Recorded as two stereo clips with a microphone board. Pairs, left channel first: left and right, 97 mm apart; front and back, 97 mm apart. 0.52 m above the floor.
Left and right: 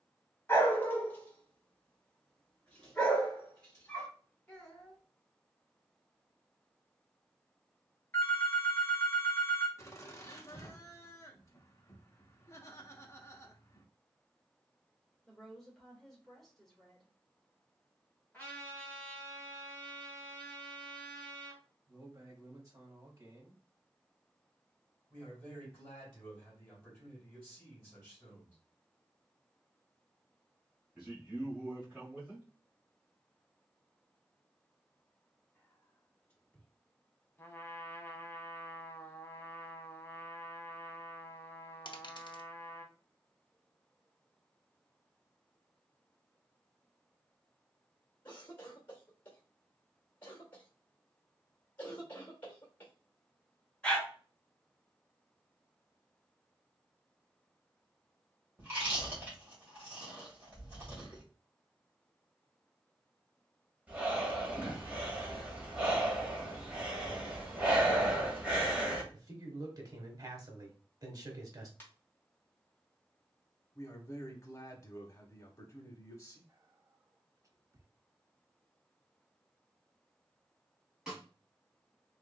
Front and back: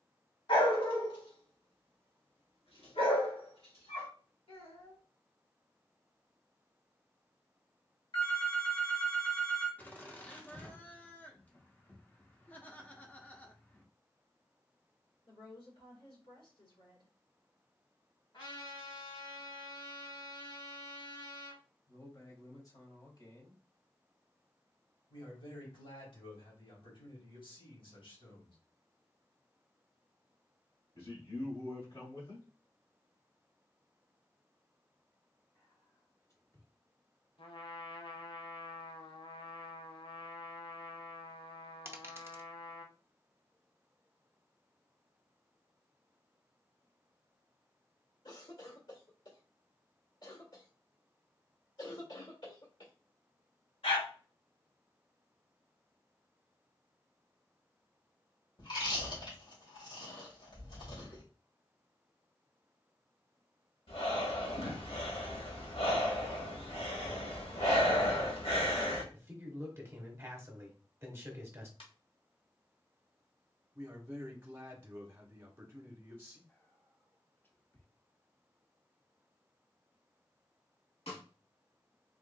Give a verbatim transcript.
The rose upon his breast is red. Low bag limits on all game. We are very glad to have had the opportunity of seeing such stones. Is it you who have come with it? The figure looked at him impassively, then shook his dust. We are very glad to have had the opportunity of seeing.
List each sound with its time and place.
0.5 s a dog barking: 25° left, 0.8 m; by 4.1 s 10° left, 2.5 m
4.5 s a child speaking: 10° left, 2.5 m
8.1 s a phone ringing: 25° left, 1.4 m
9.8 s laughter: 60° left, 0.9 m
15.3 s a woman speaking: 5° left, 1.9 m
18.3 s a trumpet: 20° left, 2 m
21.9 s a man speaking: 40° right, 1.8 m
25.1 s a man speaking: 10° left, 2.5 m
30.9 s a man speaking: 5° right, 2 m
35.5 s whispering: 25° left, 1.4 m
37.4 s a trumpet: 20° left, 0.7 m
41.9 s a dropped coin: 115° left, 0.5 m
48.2 s a cough: 25° left, 1.4 m
53.8 s a dog barking: 10° left, 1.8 m
58.6 s chewing: 20° right, 2.5 m
63.9 s breathing: 15° right, 1.6 m
69.1 s a man speaking: 125° right, 1.2 m
71.8 s a ringtone: 20° left, 1.4 m
73.8 s a man speaking: 125° left, 1.1 m
76.5 s whispering: 55° right, 0.8 m
81.1 s a snare drum: 5° right, 2 m